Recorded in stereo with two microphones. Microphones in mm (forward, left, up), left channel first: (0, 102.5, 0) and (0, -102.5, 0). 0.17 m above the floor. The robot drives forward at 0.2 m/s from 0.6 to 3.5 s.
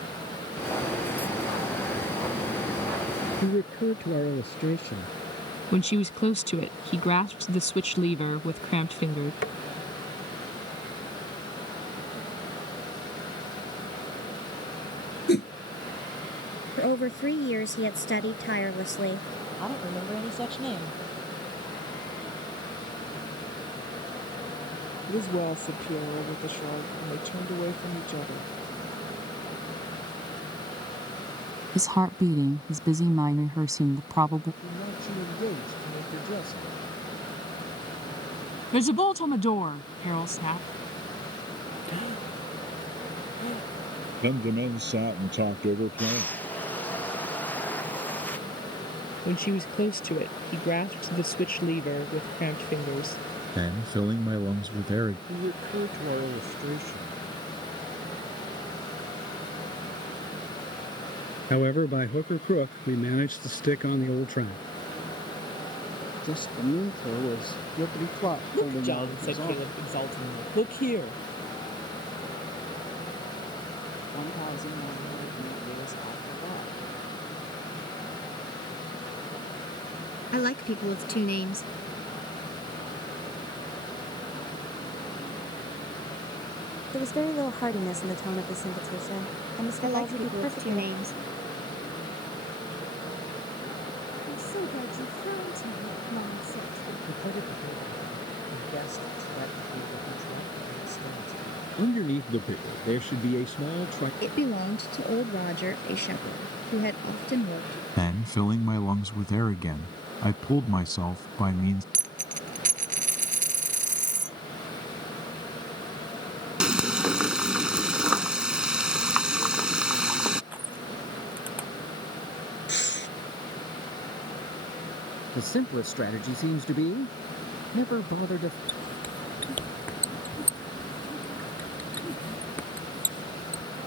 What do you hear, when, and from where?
3.4 s a man speaking: 60° left (ahead or behind)
5.7 s a woman speaking: 30° left (ahead or behind)
9.4 s tapping: 65° left (ahead or behind)
15.3 s a whoosh: 55° left (ahead or behind)
16.8 s a woman speaking: 65° left (ahead or behind)
19.6 s a man speaking: 5° left (ahead or behind)
25.1 s a woman speaking: 40° left (ahead or behind)
31.8 s a woman speaking: 15° right (ahead or behind)
34.6 s a man speaking: 45° left (ahead or behind)
38.7 s a woman speaking: 30° left (ahead or behind)
41.9 s a gasp: 35° left (ahead or behind)
44.2 s a man speaking: 60° right (ahead or behind)
46.0 s breathing: 10° left (ahead or behind)
49.2 s a woman speaking: 45° left (ahead or behind)
53.5 s a man speaking: 20° right (ahead or behind)
55.3 s a man speaking: 50° right (ahead or behind)
61.5 s a man speaking: 45° left (ahead or behind)
66.2 s a man speaking: 25° left (ahead or behind)
68.5 s a woman speaking: 45° left (ahead or behind)
74.1 s a woman speaking: 35° left (ahead or behind)
80.3 s a woman speaking: 50° left (ahead or behind)
86.9 s a woman speaking: 15° left (ahead or behind)
89.8 s a woman speaking: 50° right (ahead or behind)
94.3 s a woman speaking: 45° left (ahead or behind)
97.1 s a man speaking: 55° left (ahead or behind)
101.8 s a man speaking: 40° left (ahead or behind)
104.2 s a woman speaking: 55° left (ahead or behind)
108.0 s a man speaking: 20° left (ahead or behind)
111.9 s a dropped coin: 40° right (ahead or behind)
116.6 s frying: 5° right (ahead or behind)
120.5 s crushing: 10° right (ahead or behind)
122.7 s breathing: 60° left (ahead or behind)
125.3 s a man speaking: 75° left (ahead or behind)
128.7 s a squeak: 10° left (ahead or behind)